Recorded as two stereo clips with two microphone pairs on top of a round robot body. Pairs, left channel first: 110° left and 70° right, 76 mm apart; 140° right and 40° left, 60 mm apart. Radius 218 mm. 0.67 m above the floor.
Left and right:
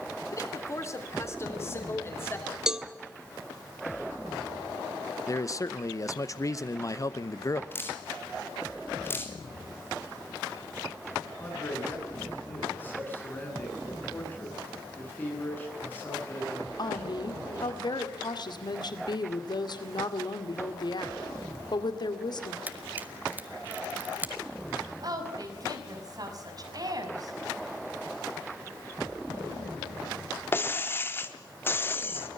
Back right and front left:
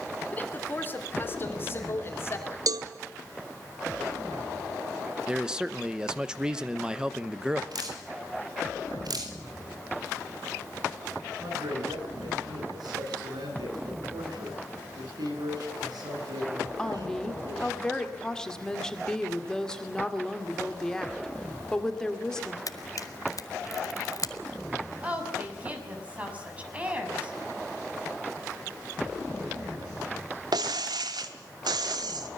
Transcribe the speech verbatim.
Make the force of customs simple and separate. There is certainly as much reason in my helping the girl. How very cautious men should be with those who not alone behold the act, but with their wisdom. Oh, they give themselves such airs.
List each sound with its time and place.
0.3 s a man speaking: 160° left, 3 m; by 2.6 s 170° left, 5 m
2.7 s a cowbell: 15° left, 1.0 m
5.3 s a man speaking: 125° left, 1.2 m
7.7 s dripping: 50° left, 4 m
11.4 s a man speaking: 45° left, 9.5 m
16.8 s a woman speaking: 140° left, 2 m
22.7 s a camera shutter: 135° right, 2 m
25.0 s a woman speaking: 30° right, 6.5 m
30.5 s breaking glass: 50° left, 0.6 m